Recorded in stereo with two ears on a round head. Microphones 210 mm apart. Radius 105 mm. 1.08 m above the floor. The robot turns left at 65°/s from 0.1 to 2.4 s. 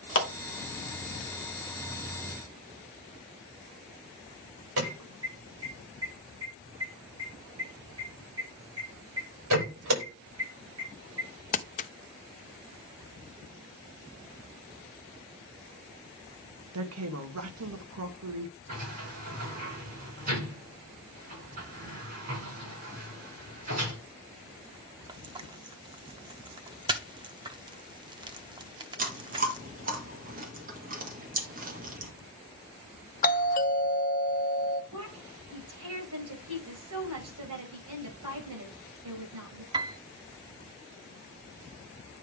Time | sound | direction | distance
0.1 | a clap | 60° left (ahead or behind) | 2.5 m
4.8 | an alarm | 65° right (ahead or behind) | 5 m
11.5 | crumpling | 35° left (ahead or behind) | 0.6 m
16.7 | a woman speaking | 70° right (ahead or behind) | 1.1 m
18.7 | a sliding door | 40° right (ahead or behind) | 5 m
25.1 | frying | 20° right (ahead or behind) | 0.8 m
29.0 | chewing | 40° right (ahead or behind) | 2.0 m
33.2 | a doorbell | 35° left (ahead or behind) | 0.8 m
34.9 | a woman speaking | 70° right (ahead or behind) | 5.5 m
39.7 | a piano | 20° right (ahead or behind) | 0.6 m